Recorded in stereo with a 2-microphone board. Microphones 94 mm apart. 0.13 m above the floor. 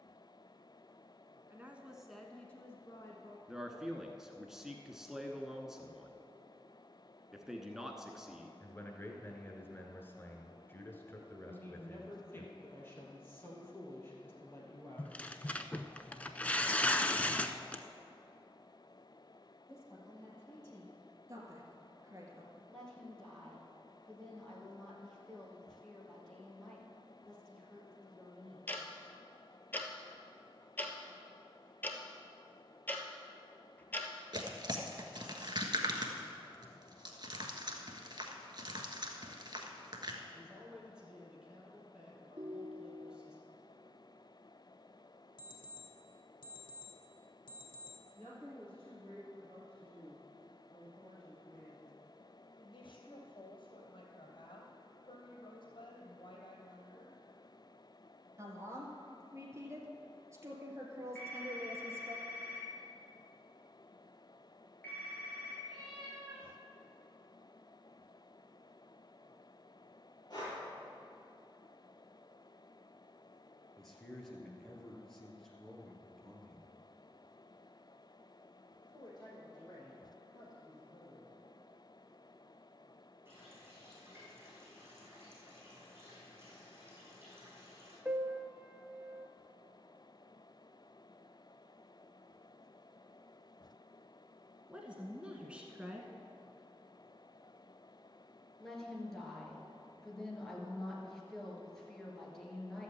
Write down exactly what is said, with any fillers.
There are feelings which seek to slay the lonesome one. If they do not succeed, And when a great many of his men were slain, Judas took the You rest need with him. never And think that I shall be so foolish as to let you out. This one only had three teeth. Stop that, cried Hope. Let him die, for then I will not be filled with fear by day and night, lest he hurt thee or me. It is all ready today in the capital bank of our whole political system. Nothing was too great for Hope to do when Thornton commanded. Did they shoot a hole so it might drop out? Furry Rosebud and White-Eyed Wonder? The mom repeated, stroking her curls tenderly as he spoke. His fears had been ever since growing upon him. Poor Tiger drank, not to be hungry. What is the matter? She cried. Let him die, for then I will not be filled with fear by day and night.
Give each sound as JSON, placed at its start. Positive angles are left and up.
{"t": 1.5, "sound": "a woman speaking", "side_deg": -25, "distance_m": 1.1}
{"t": 3.5, "sound": "a man speaking", "side_deg": -5, "distance_m": 1.1}
{"t": 8.6, "sound": "a man speaking", "side_deg": 20, "distance_m": 1.6}
{"t": 11.5, "sound": "a woman speaking", "side_deg": 25, "distance_m": 3.0}
{"t": 15.0, "sound": "tearing paper", "side_deg": 15, "distance_m": 0.5}
{"t": 19.7, "sound": "a woman speaking", "side_deg": 25, "distance_m": 4.0}
{"t": 21.3, "sound": "a woman speaking", "side_deg": -35, "distance_m": 2.5}
{"t": 22.7, "sound": "a woman speaking", "side_deg": 10, "distance_m": 3.0}
{"t": 28.7, "sound": "ticking", "side_deg": 20, "distance_m": 1.1}
{"t": 34.3, "sound": "tearing paper", "side_deg": -50, "distance_m": 1.2}
{"t": 40.3, "sound": "a man speaking", "side_deg": -5, "distance_m": 3.5}
{"t": 42.4, "sound": "a ringtone", "side_deg": -65, "distance_m": 2.0}
{"t": 45.4, "sound": "an alarm clock", "side_deg": 55, "distance_m": 2.0}
{"t": 48.1, "sound": "a woman speaking", "side_deg": 15, "distance_m": 3.0}
{"t": 52.6, "sound": "a woman speaking", "side_deg": 60, "distance_m": 3.0}
{"t": 58.4, "sound": "a woman speaking", "side_deg": -30, "distance_m": 2.0}
{"t": 61.1, "sound": "a phone ringing", "side_deg": 20, "distance_m": 3.5}
{"t": 65.7, "sound": "a cat meowing", "side_deg": 0, "distance_m": 4.0}
{"t": 70.3, "sound": "breathing", "side_deg": 45, "distance_m": 3.5}
{"t": 73.8, "sound": "a man speaking", "side_deg": 5, "distance_m": 2.0}
{"t": 78.8, "sound": "a man speaking", "side_deg": 35, "distance_m": 5.0}
{"t": 83.2, "sound": "a running tap", "side_deg": -20, "distance_m": 5.0}
{"t": 88.0, "sound": "a piano", "side_deg": -20, "distance_m": 0.6}
{"t": 94.7, "sound": "a woman speaking", "side_deg": -10, "distance_m": 1.2}
{"t": 98.6, "sound": "a woman speaking", "side_deg": 5, "distance_m": 2.5}